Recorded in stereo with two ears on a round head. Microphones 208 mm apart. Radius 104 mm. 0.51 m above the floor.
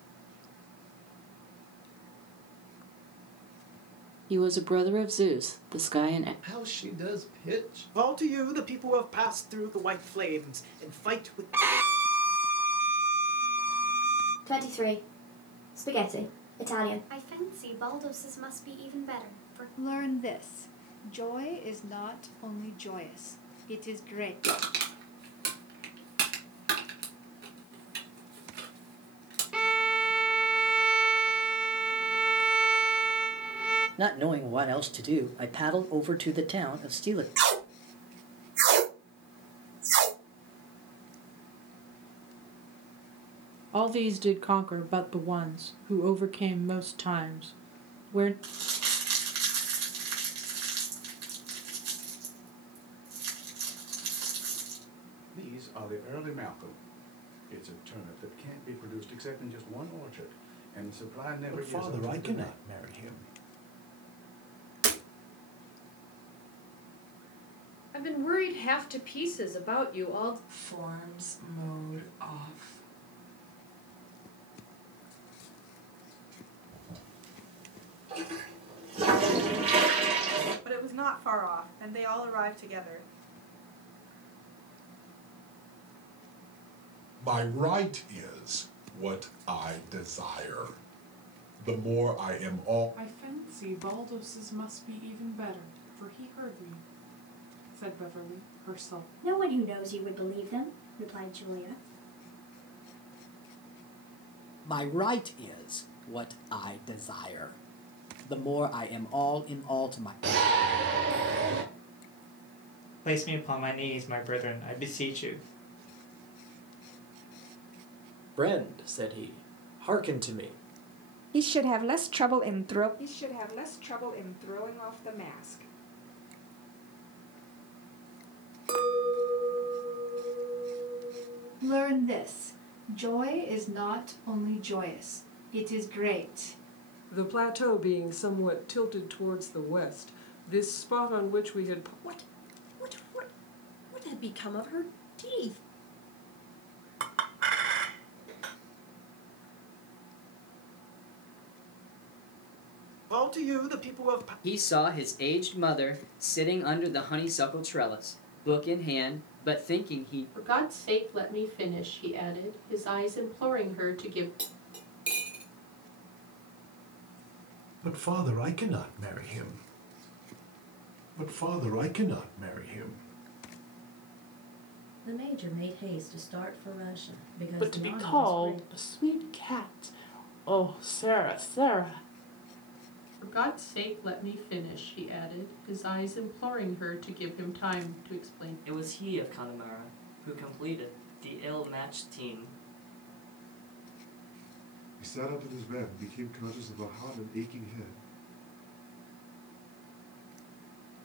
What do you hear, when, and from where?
4.3 s a woman speaking: 25° right (ahead or behind), 0.8 m
6.4 s a woman speaking: 35° right (ahead or behind), 2 m
8.0 s a man speaking: 40° right (ahead or behind), 1.0 m
11.5 s a violin: 10° right (ahead or behind), 0.5 m
14.5 s a woman speaking: 15° left (ahead or behind), 1.8 m
17.1 s a woman speaking: 55° right (ahead or behind), 2 m
19.8 s a woman speaking: 30° left (ahead or behind), 0.9 m
24.4 s crushing: 45° right (ahead or behind), 2.5 m
29.5 s a violin: 5° right (ahead or behind), 0.6 m
34.0 s a man speaking: 20° right (ahead or behind), 0.8 m
37.4 s tape being pulled: 50° right (ahead or behind), 0.7 m
43.7 s a woman speaking: 25° right (ahead or behind), 0.9 m
48.4 s crumpling: 75° right (ahead or behind), 4 m
55.3 s a man speaking: 20° right (ahead or behind), 1.9 m
61.5 s a man speaking: 25° right (ahead or behind), 1.3 m
64.8 s breaking glass: 45° right (ahead or behind), 3.5 m
67.9 s a woman speaking: 35° left (ahead or behind), 1.5 m
70.5 s a woman speaking: 65° right (ahead or behind), 4.5 m
76.7 s a toilet flushing: 25° right (ahead or behind), 1.9 m
80.7 s a woman speaking: 55° right (ahead or behind), 2.5 m
87.2 s a man speaking: 30° right (ahead or behind), 2.5 m
93.0 s a woman speaking: 65° right (ahead or behind), 4 m
99.2 s a woman speaking: 55° right (ahead or behind), 4 m
104.7 s a man speaking: 20° left (ahead or behind), 0.7 m
110.2 s a shout: 45° right (ahead or behind), 1.1 m
113.0 s a man speaking: 30° left (ahead or behind), 1.6 m
118.4 s a man speaking: 20° right (ahead or behind), 1.1 m
121.3 s a woman speaking: 20° right (ahead or behind), 0.7 m
123.0 s a woman speaking: 30° left (ahead or behind), 1.3 m
128.7 s a clink: 20° right (ahead or behind), 0.7 m
131.6 s a woman speaking: 60° right (ahead or behind), 4 m
137.1 s a woman speaking: 65° left (ahead or behind), 1.3 m
142.0 s a woman speaking: 45° left (ahead or behind), 1.2 m
147.0 s a clink: 50° right (ahead or behind), 1.0 m
153.1 s a man speaking: 60° right (ahead or behind), 1.6 m
154.4 s a man speaking: 40° left (ahead or behind), 1.0 m
160.3 s a woman speaking: 65° right (ahead or behind), 4 m
164.4 s cutlery clinking: 5° right (ahead or behind), 1.5 m
167.8 s a man speaking: 50° right (ahead or behind), 1.8 m
171.2 s a man speaking: 60° right (ahead or behind), 3.5 m
175.1 s a woman speaking: 50° right (ahead or behind), 2.5 m
177.6 s a woman speaking: 20° left (ahead or behind), 1.3 m
183.2 s a woman speaking: 55° left (ahead or behind), 1.7 m
188.7 s a man speaking: 70° right (ahead or behind), 4 m
195.0 s a man speaking: 40° right (ahead or behind), 3.5 m